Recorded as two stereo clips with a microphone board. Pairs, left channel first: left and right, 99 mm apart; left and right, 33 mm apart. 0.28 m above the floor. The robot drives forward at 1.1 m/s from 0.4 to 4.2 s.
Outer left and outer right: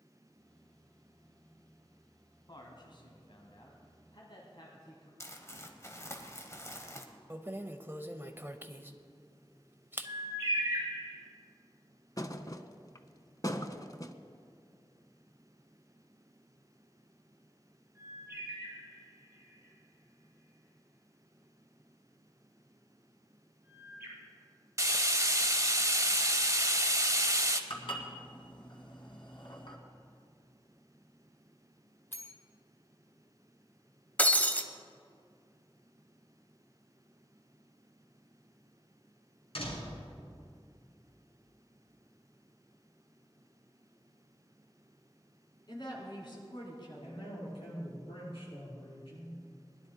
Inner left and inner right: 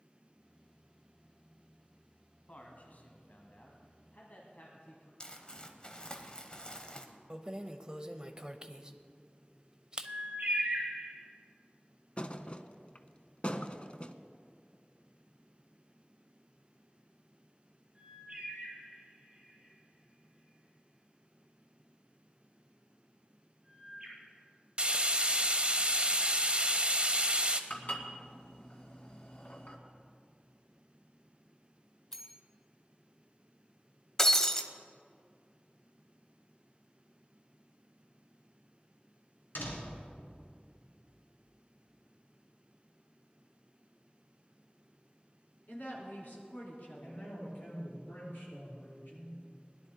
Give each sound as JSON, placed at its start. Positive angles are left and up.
{"t": 2.5, "sound": "a man speaking", "side_deg": 45, "distance_m": 2.0}
{"t": 5.2, "sound": "crumpling", "side_deg": 25, "distance_m": 1.1}
{"t": 7.3, "sound": "keys jangling", "side_deg": -20, "distance_m": 0.6}
{"t": 10.1, "sound": "a bird", "side_deg": -35, "distance_m": 4.5}
{"t": 12.2, "sound": "a thud", "side_deg": 35, "distance_m": 0.6}
{"t": 17.9, "sound": "a bird", "side_deg": -25, "distance_m": 3.5}
{"t": 24.8, "sound": "frying", "side_deg": -30, "distance_m": 0.8}
{"t": 27.7, "sound": "dishes clattering", "side_deg": 55, "distance_m": 2.0}
{"t": 32.1, "sound": "a bell", "side_deg": 20, "distance_m": 1.7}
{"t": 34.2, "sound": "breaking glass", "side_deg": 15, "distance_m": 0.8}
{"t": 39.5, "sound": "a door slam", "side_deg": 65, "distance_m": 2.5}
{"t": 45.7, "sound": "a woman speaking", "side_deg": 45, "distance_m": 3.5}
{"t": 47.0, "sound": "a man speaking", "side_deg": 60, "distance_m": 5.5}